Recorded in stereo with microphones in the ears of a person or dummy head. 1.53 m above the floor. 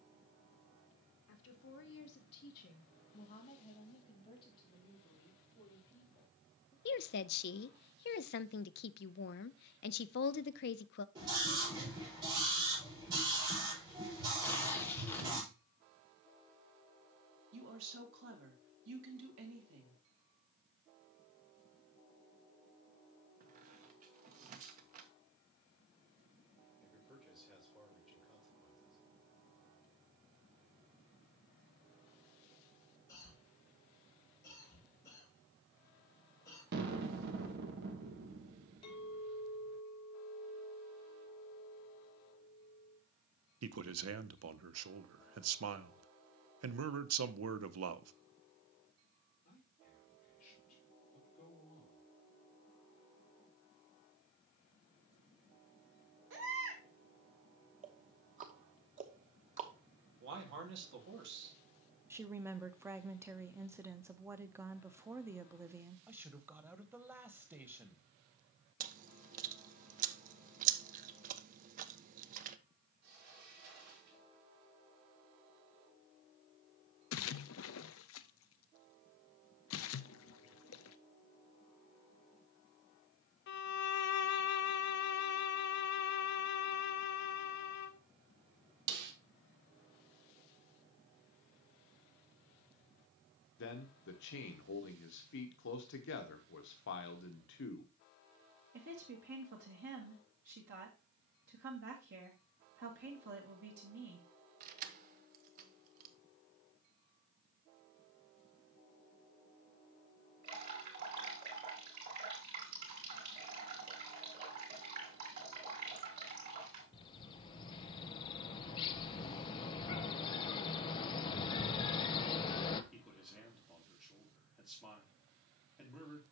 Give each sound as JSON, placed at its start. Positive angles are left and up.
{"t": 1.3, "sound": "a woman speaking", "side_deg": 75, "distance_m": 1.6}
{"t": 6.8, "sound": "a woman speaking", "side_deg": 60, "distance_m": 0.5}
{"t": 11.2, "sound": "a scream", "side_deg": -20, "distance_m": 4.5}
{"t": 14.4, "sound": "tearing paper", "side_deg": 15, "distance_m": 1.4}
{"t": 17.5, "sound": "a woman speaking", "side_deg": -75, "distance_m": 2.5}
{"t": 23.4, "sound": "a squeak", "side_deg": -45, "distance_m": 0.8}
{"t": 26.8, "sound": "a man speaking", "side_deg": 0, "distance_m": 5.5}
{"t": 33.1, "sound": "a cough", "side_deg": 20, "distance_m": 6.0}
{"t": 36.7, "sound": "an explosion", "side_deg": -60, "distance_m": 1.6}
{"t": 38.8, "sound": "a clink", "side_deg": 30, "distance_m": 3.5}
{"t": 43.6, "sound": "a man speaking", "side_deg": -80, "distance_m": 0.6}
{"t": 49.5, "sound": "a man speaking", "side_deg": 40, "distance_m": 4.0}
{"t": 56.3, "sound": "a baby crying", "side_deg": -70, "distance_m": 2.5}
{"t": 57.8, "sound": "ticking", "side_deg": -35, "distance_m": 1.0}
{"t": 60.2, "sound": "a man speaking", "side_deg": -65, "distance_m": 2.5}
{"t": 62.1, "sound": "a woman speaking", "side_deg": -10, "distance_m": 0.6}
{"t": 66.1, "sound": "a man speaking", "side_deg": -5, "distance_m": 1.0}
{"t": 68.8, "sound": "chewing", "side_deg": -45, "distance_m": 0.7}
{"t": 73.0, "sound": "a sliding door", "side_deg": -60, "distance_m": 3.5}
{"t": 77.1, "sound": "a splash", "side_deg": 70, "distance_m": 0.5}
{"t": 83.5, "sound": "a violin", "side_deg": 60, "distance_m": 0.6}
{"t": 88.9, "sound": "a snare drum", "side_deg": -60, "distance_m": 1.4}
{"t": 93.6, "sound": "a man speaking", "side_deg": 70, "distance_m": 0.9}
{"t": 98.7, "sound": "a woman speaking", "side_deg": -65, "distance_m": 1.6}
{"t": 104.6, "sound": "keys jangling", "side_deg": -45, "distance_m": 0.8}
{"t": 110.4, "sound": "dripping", "side_deg": -50, "distance_m": 3.0}
{"t": 116.9, "sound": "a bird", "side_deg": 25, "distance_m": 0.7}
{"t": 122.9, "sound": "a man speaking", "side_deg": 0, "distance_m": 3.0}